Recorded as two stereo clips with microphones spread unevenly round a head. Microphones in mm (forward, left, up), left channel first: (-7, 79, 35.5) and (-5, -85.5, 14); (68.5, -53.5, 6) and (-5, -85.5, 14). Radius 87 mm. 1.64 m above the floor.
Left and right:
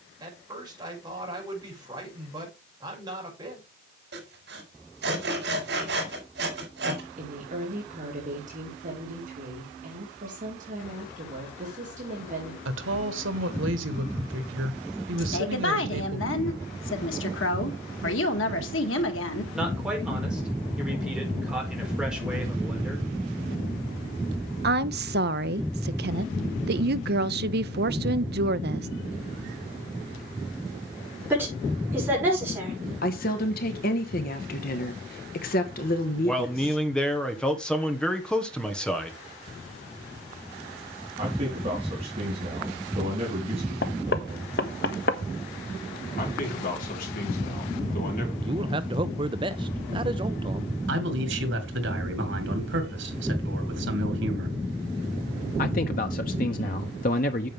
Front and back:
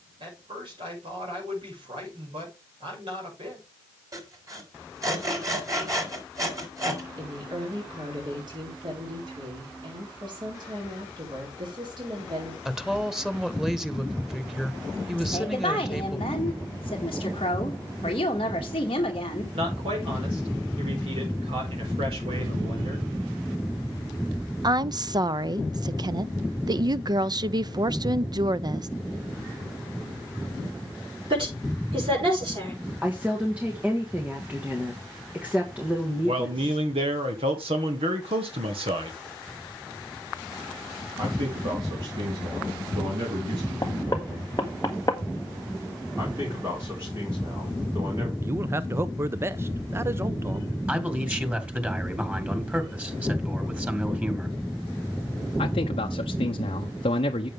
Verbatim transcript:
At first I thought I would be frightened, but I'm not a bit. In the early part of eighteen seventy-three, and for some time afterward, the system invented... A tall, somewhat lazy-looking figure. He was Say sitting at a table... Say goodbye to him, then, said Mister Crow, for you'll never see him again. Not quite honest, he repeated, caught in a fresh wave of wonder. I'm sorry, said Kenneth, that you girls should be forced to endure this. But is that necessary? I seldom take anything after dinner, except a little meal. While kneeling there, I felt someone very close to my side. I think about such things now, though I never used to. I think about such things now, though I never... You will have to hope for the best. That is all, Tom. I believe she left the diary behind on purpose, said Gore with some ill humor. I think about such things now, though I never...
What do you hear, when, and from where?
0.2 s a man speaking: 155° right, 6 m
4.1 s sawing: 115° right, 5 m
7.2 s a woman speaking: 135° right, 4.5 m
12.7 s a woman speaking: 70° right, 1.4 m
15.2 s a woman speaking: 80° left, 1.8 m
19.5 s a man speaking: 175° right, 5 m
24.6 s a woman speaking: 120° right, 0.6 m
31.3 s a woman speaking: 165° right, 6.5 m
33.0 s a woman speaking: 125° left, 1.4 m
36.2 s a man speaking: 175° left, 1.5 m
41.2 s a man speaking: 145° right, 4 m
43.8 s knocking: 95° left, 1.3 m
46.2 s a man speaking: 130° left, 4.5 m
48.4 s a man speaking: 145° right, 0.5 m
50.9 s a man speaking: 85° right, 2.5 m
55.6 s a man speaking: 50° left, 0.7 m